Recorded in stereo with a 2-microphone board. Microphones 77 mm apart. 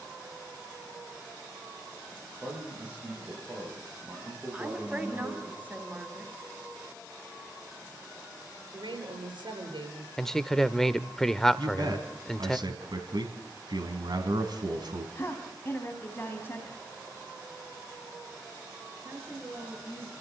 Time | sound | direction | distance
2.4 | a man speaking | 20° right (ahead or behind) | 10 m
4.5 | a woman speaking | 20° right (ahead or behind) | 3 m
8.7 | a woman speaking | 85° right | 7.5 m
10.2 | a man speaking | 5° left (ahead or behind) | 0.8 m
11.6 | a man speaking | 70° right (ahead or behind) | 3.5 m
15.2 | a woman speaking | 30° left (ahead or behind) | 3 m
19.1 | a woman speaking | 35° right (ahead or behind) | 7 m